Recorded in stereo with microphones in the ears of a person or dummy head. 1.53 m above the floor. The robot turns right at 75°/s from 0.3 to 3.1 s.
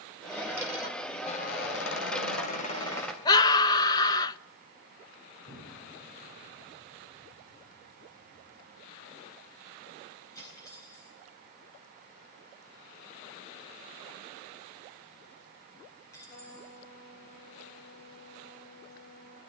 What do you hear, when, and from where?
1.3 s a squeak: 40° left, 3.5 m; by 3.1 s straight behind, 3.5 m
3.2 s a scream: 25° left (ahead or behind), 0.8 m
5.5 s an explosion: 35° left (ahead or behind), 6 m
10.3 s cutlery clinking: 15° left (ahead or behind), 8.5 m
16.3 s a trumpet: 60° left (ahead or behind), 9.5 m